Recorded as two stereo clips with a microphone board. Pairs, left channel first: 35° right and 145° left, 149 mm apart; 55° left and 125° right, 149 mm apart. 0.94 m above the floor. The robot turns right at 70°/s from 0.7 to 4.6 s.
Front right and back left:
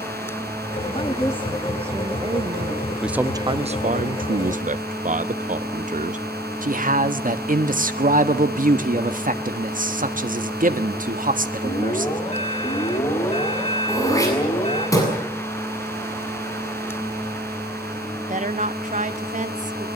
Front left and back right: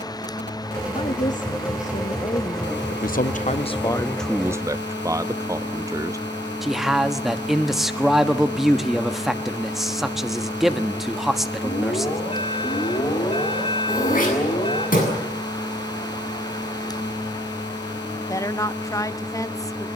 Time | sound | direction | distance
0.8 | a woman speaking | 5° left | 1.2 m
2.9 | a man speaking | 50° left | 0.8 m
6.6 | a man speaking | 150° left | 1.4 m
11.6 | an alarm | 10° left | 4 m
13.9 | throat clearing | 35° left | 7.5 m
18.3 | a woman speaking | 120° left | 0.9 m